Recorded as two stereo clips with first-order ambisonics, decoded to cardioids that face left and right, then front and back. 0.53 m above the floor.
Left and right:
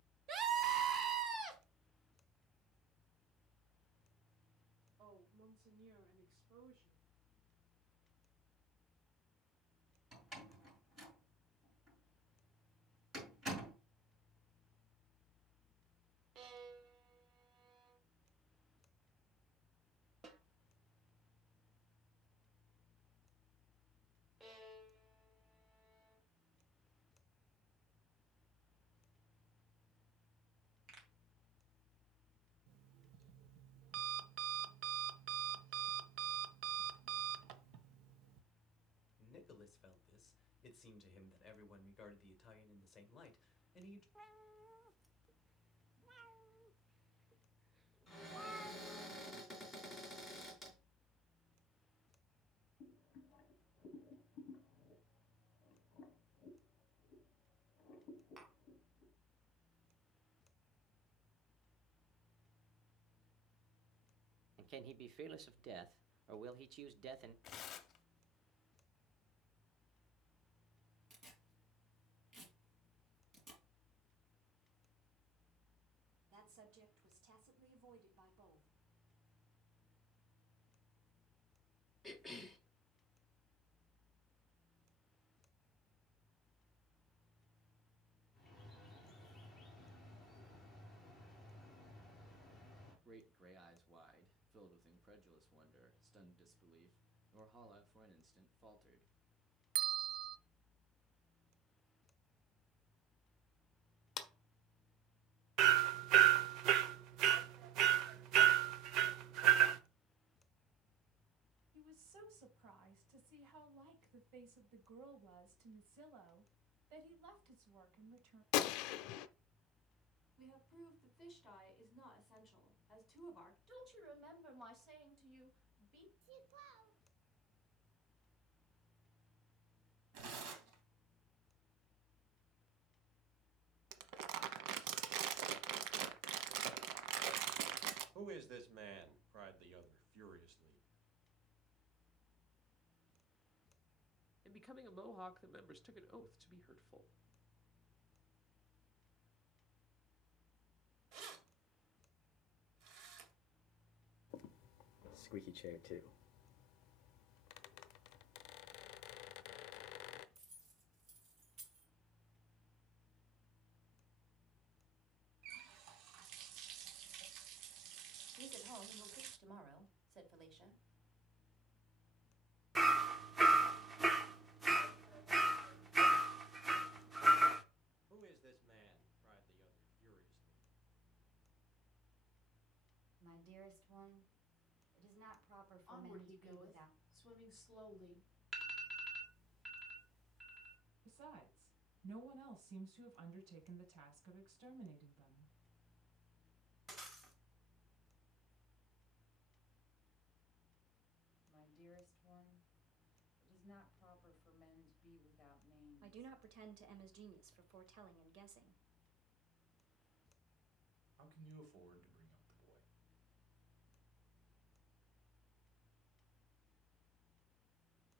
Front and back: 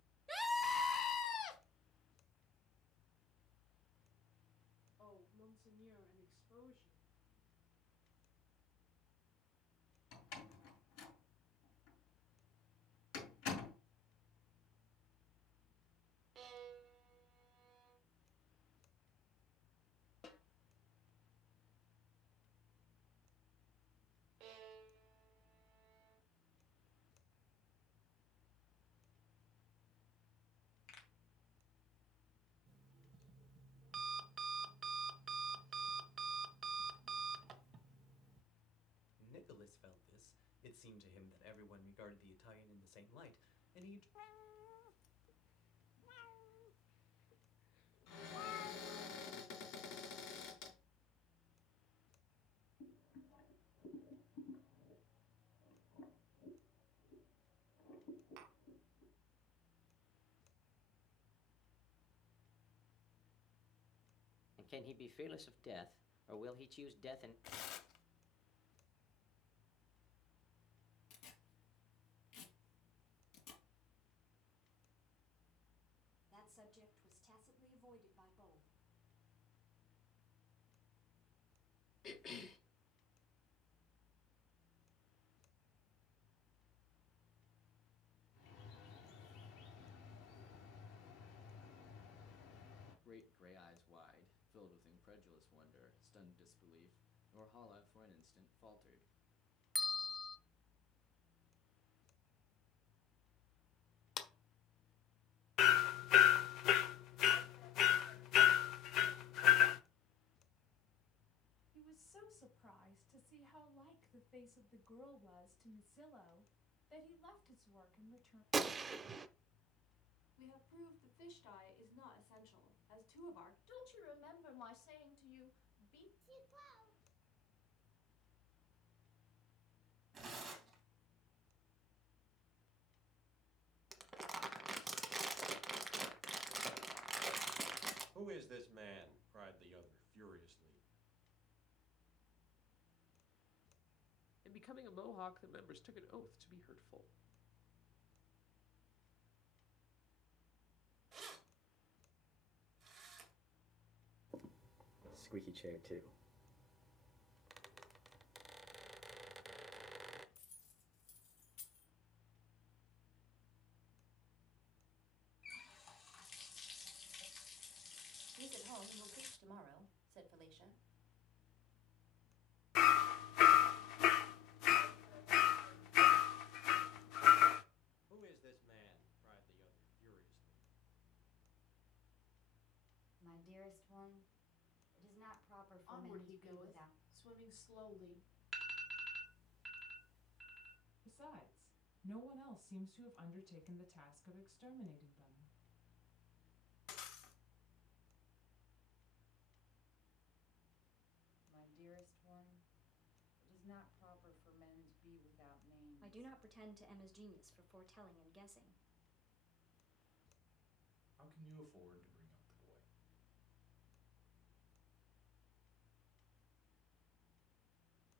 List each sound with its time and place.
0.3 s a scream: 100° right, 0.9 m; by 1.6 s 25° right, 1.2 m
5.0 s a woman speaking: 50° right, 2.5 m
10.1 s a door slam: 15° right, 5 m
16.4 s a violin: 125° right, 1.1 m
20.2 s a snare drum: 45° right, 1.1 m
24.4 s a violin: 165° right, 1.8 m
30.9 s a pop: 30° right, 2.5 m
32.7 s an alarm clock: 120° right, 0.9 m
39.2 s a man speaking: 25° left, 1.8 m
44.1 s a cat meowing: 10° right, 0.6 m
48.1 s a cupboard door: straight ahead, 4 m
52.8 s boiling: 40° left, 1.5 m
58.4 s tapping: 170° right, 1.2 m
64.6 s a man speaking: 65° right, 0.8 m
67.4 s tearing paper: 35° left, 0.7 m
71.1 s tearing paper: 25° right, 4.5 m
76.3 s a woman speaking: 80° right, 3 m
82.0 s a cough: straight ahead, 1.4 m
88.3 s a bird: 5° left, 2.5 m
93.0 s a man speaking: 30° right, 1.1 m
99.8 s a bell: 85° right, 0.6 m
104.2 s a clap: 45° left, 1.1 m
105.6 s hammering: 50° right, 0.7 m
111.7 s a woman speaking: 70° right, 3 m
118.5 s a gunshot: 110° left, 0.5 m
120.4 s a woman speaking: 10° left, 4 m
123.7 s a woman speaking: 25° right, 2.5 m
126.2 s a child speaking: 105° right, 1.6 m
130.1 s tearing paper: 110° right, 2.5 m
133.9 s crumpling: 100° right, 0.9 m
138.2 s a man speaking: 120° right, 1.7 m
144.4 s a woman speaking: straight ahead, 0.8 m
151.1 s keys jangling: 115° right, 1.9 m
154.3 s a squeak: 95° left, 0.6 m
160.3 s keys jangling: 30° right, 4 m
165.4 s a running tap: 70° right, 0.7 m
168.4 s a woman speaking: 150° right, 1.9 m
172.8 s hammering: 10° right, 0.6 m
178.1 s a man speaking: 15° right, 1.4 m
183.2 s a woman speaking: 70° right, 3.5 m
185.9 s a woman speaking: straight ahead, 4 m
188.5 s an alarm: 125° right, 1.9 m
191.1 s a woman speaking: 65° right, 2.5 m
196.9 s breaking glass: 10° right, 1.7 m
201.5 s a woman speaking: 20° left, 2.5 m
206.0 s a woman speaking: 95° right, 2 m
211.2 s a man speaking: 95° right, 3 m